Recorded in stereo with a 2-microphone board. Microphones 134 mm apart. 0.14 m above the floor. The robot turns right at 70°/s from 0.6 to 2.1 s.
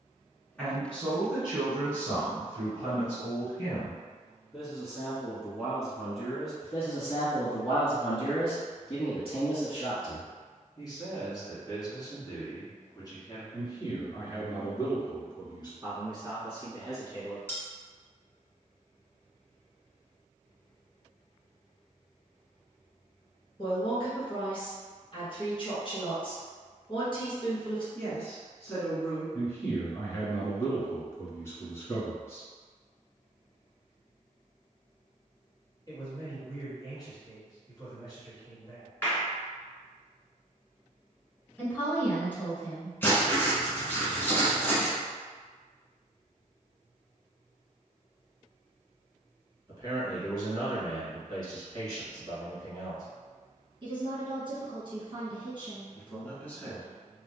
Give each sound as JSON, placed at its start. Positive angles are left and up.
{"t": 0.6, "sound": "a man speaking", "side_deg": 15, "distance_m": 1.8}
{"t": 4.5, "sound": "a man speaking", "side_deg": 0, "distance_m": 1.1}
{"t": 6.6, "sound": "a man speaking", "side_deg": 40, "distance_m": 1.8}
{"t": 10.8, "sound": "a man speaking", "side_deg": 30, "distance_m": 1.4}
{"t": 13.5, "sound": "a man speaking", "side_deg": 35, "distance_m": 1.5}
{"t": 15.8, "sound": "a man speaking", "side_deg": -30, "distance_m": 1.7}
{"t": 17.5, "sound": "cutlery clinking", "side_deg": 15, "distance_m": 0.9}
{"t": 23.6, "sound": "a woman speaking", "side_deg": 40, "distance_m": 1.4}
{"t": 27.9, "sound": "a woman speaking", "side_deg": 15, "distance_m": 1.4}
{"t": 29.3, "sound": "a man speaking", "side_deg": 20, "distance_m": 1.1}
{"t": 35.9, "sound": "a man speaking", "side_deg": 30, "distance_m": 1.8}
{"t": 39.0, "sound": "a clap", "side_deg": 20, "distance_m": 1.6}
{"t": 41.6, "sound": "a woman speaking", "side_deg": 15, "distance_m": 1.5}
{"t": 43.0, "sound": "writing", "side_deg": 15, "distance_m": 0.9}
{"t": 49.7, "sound": "a man speaking", "side_deg": -35, "distance_m": 1.7}
{"t": 53.8, "sound": "a woman speaking", "side_deg": -40, "distance_m": 1.6}
{"t": 55.9, "sound": "a man speaking", "side_deg": 10, "distance_m": 1.1}